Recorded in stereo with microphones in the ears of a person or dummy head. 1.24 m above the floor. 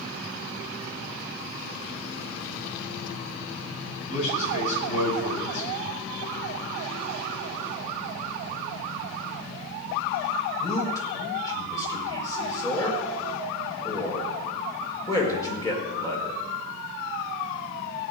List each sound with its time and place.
4.1 s a man speaking: 40° left (ahead or behind), 8.5 m
10.6 s a man speaking: 15° left (ahead or behind), 5 m